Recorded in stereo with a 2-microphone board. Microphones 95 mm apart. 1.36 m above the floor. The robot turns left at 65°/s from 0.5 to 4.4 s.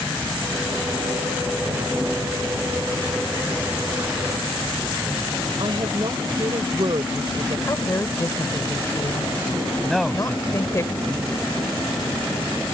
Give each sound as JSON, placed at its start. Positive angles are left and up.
{"t": 5.6, "sound": "a woman speaking", "side_deg": -60}
{"t": 7.7, "sound": "a woman speaking", "side_deg": 30}
{"t": 9.8, "sound": "a man speaking", "side_deg": 0}